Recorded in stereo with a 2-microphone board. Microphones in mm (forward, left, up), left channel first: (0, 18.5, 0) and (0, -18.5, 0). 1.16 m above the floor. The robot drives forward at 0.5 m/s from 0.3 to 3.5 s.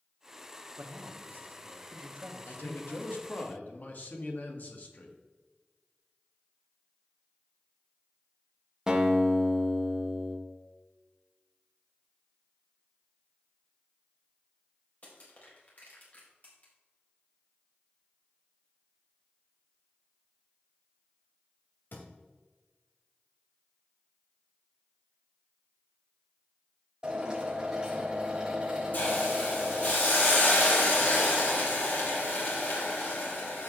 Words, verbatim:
I take a jealous pride in my simian ancestry.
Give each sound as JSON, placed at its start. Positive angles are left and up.
{"t": 0.8, "sound": "a man speaking", "side_deg": -65, "distance_m": 1.2}
{"t": 2.5, "sound": "a man speaking", "side_deg": 70, "distance_m": 1.5}
{"t": 8.9, "sound": "a guitar", "side_deg": -20, "distance_m": 1.9}
{"t": 15.0, "sound": "crushing", "side_deg": 45, "distance_m": 3.5}
{"t": 21.9, "sound": "a thud", "side_deg": 60, "distance_m": 2.5}
{"t": 27.0, "sound": "a drill", "side_deg": -25, "distance_m": 3.5}
{"t": 28.9, "sound": "a hiss", "side_deg": 55, "distance_m": 4.0}